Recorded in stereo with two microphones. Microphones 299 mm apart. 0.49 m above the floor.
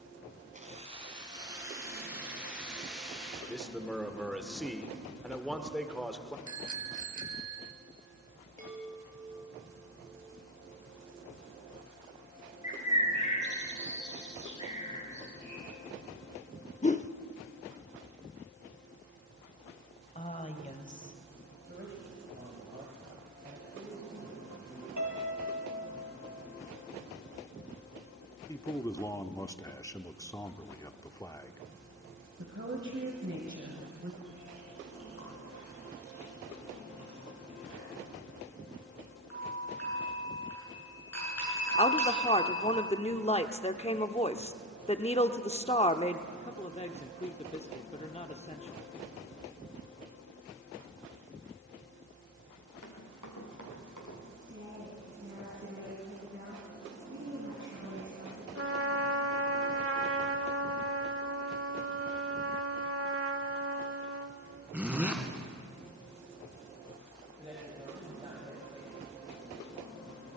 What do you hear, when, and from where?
0.5 s keys jangling: 25° right (ahead or behind), 2.5 m; by 3.4 s centre (ahead or behind), 6 m
3.5 s a man speaking: centre (ahead or behind), 1.6 m
6.5 s a bicycle bell: 75° right (ahead or behind), 2 m
8.6 s a chime: 25° right (ahead or behind), 4.5 m
12.6 s a bird: 85° left, 5 m
16.8 s a whoosh: 25° left (ahead or behind), 0.5 m
20.1 s a woman speaking: 25° left (ahead or behind), 1.9 m
21.6 s a man speaking: 35° right (ahead or behind), 2.5 m
25.0 s a piano: 75° right (ahead or behind), 3 m
28.5 s a man speaking: 10° left (ahead or behind), 0.7 m
32.4 s a woman speaking: 45° right (ahead or behind), 2.5 m
34.2 s chewing: 50° left (ahead or behind), 6 m
39.3 s a doorbell: 55° left (ahead or behind), 7.5 m
41.8 s a woman speaking: 20° left (ahead or behind), 0.9 m
46.3 s a man speaking: 20° left (ahead or behind), 0.7 m
52.8 s running footsteps: 85° left, 6.5 m; by 54.2 s 80° left, 7 m
54.4 s a woman speaking: 40° right (ahead or behind), 4.5 m
58.5 s a trumpet: 50° right (ahead or behind), 1.0 m
64.7 s a zipper: 5° right (ahead or behind), 3 m
67.4 s a man speaking: 15° right (ahead or behind), 3.5 m